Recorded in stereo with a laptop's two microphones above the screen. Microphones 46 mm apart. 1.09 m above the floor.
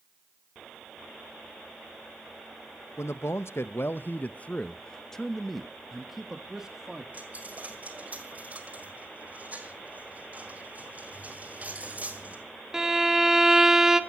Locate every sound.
3.0 s a man speaking: 80° left, 0.9 m; by 7.0 s 15° right (ahead or behind), 1.8 m
7.1 s a dropped coin: 30° right (ahead or behind), 1.7 m
12.7 s a violin: 15° right (ahead or behind), 1.1 m